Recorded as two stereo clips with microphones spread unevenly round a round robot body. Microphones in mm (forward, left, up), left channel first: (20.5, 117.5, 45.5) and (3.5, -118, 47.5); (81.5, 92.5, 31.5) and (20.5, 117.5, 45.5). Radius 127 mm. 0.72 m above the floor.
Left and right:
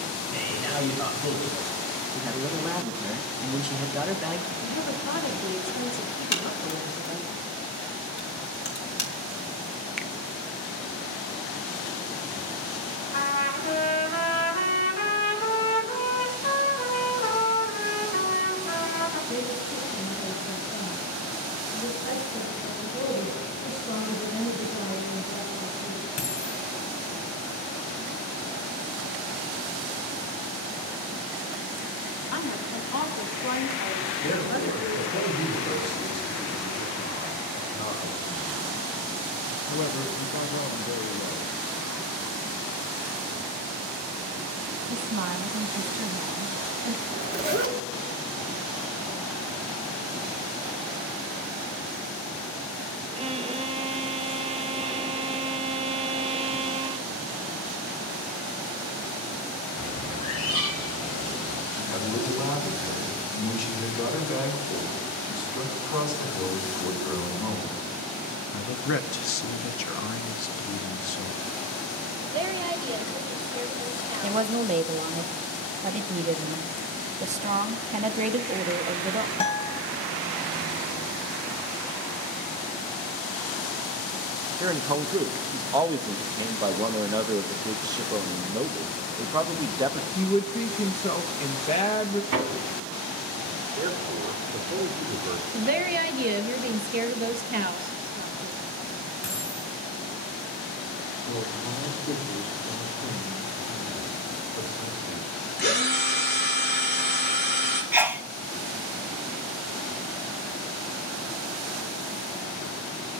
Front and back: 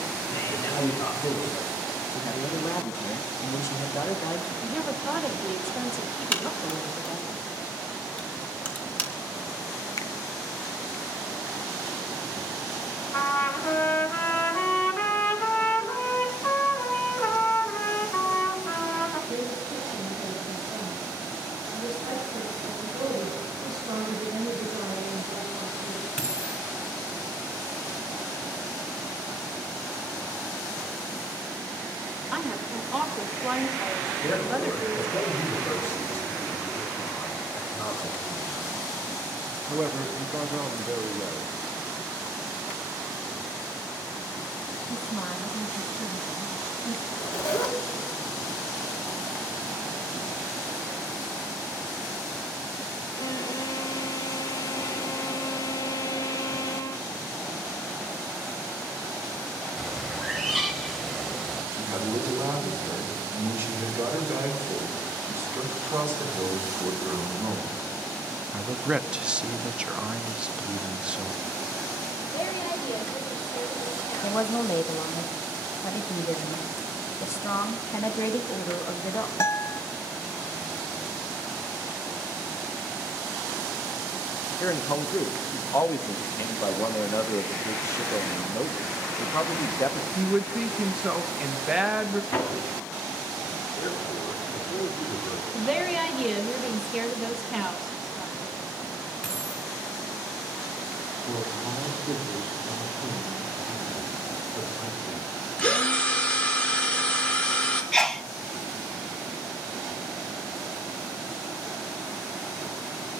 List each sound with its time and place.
0.3 s a man speaking: 5° left, 4 m
2.1 s a man speaking: 10° right, 1.4 m
4.6 s a woman speaking: 60° left, 3.5 m
6.3 s a crack: 40° left, 3 m
10.0 s a finger snap: straight ahead, 0.6 m
13.1 s a trumpet: 35° left, 4 m
19.3 s a woman speaking: 140° left, 5.5 m
26.2 s a dropped coin: 55° left, 3.5 m
32.3 s a woman speaking: 70° left, 2.5 m
34.2 s a man speaking: 25° left, 3.5 m
39.7 s a man speaking: 75° left, 1.1 m
44.9 s a woman speaking: 85° right, 1.4 m
47.0 s a zipper: 45° right, 2 m
53.1 s a violin: 30° right, 0.6 m
59.8 s a bird: 65° left, 2.5 m
61.7 s a man speaking: 105° left, 5.5 m
68.5 s a man speaking: 75° left, 0.9 m
72.2 s a woman speaking: 25° right, 4 m
74.2 s a woman speaking: 40° right, 1.1 m
79.4 s a guitar: 25° left, 0.7 m
84.6 s a man speaking: 25° right, 0.7 m
90.2 s a man speaking: 70° left, 1.1 m
92.3 s hammering: 65° right, 2 m
93.8 s a man speaking: 35° right, 3 m
95.5 s a woman speaking: 95° right, 1.2 m
99.2 s a dropped coin: 50° left, 7 m
101.3 s a man speaking: 90° left, 3 m
105.6 s a drill: 40° left, 3 m
107.9 s a sneeze: 25° right, 0.8 m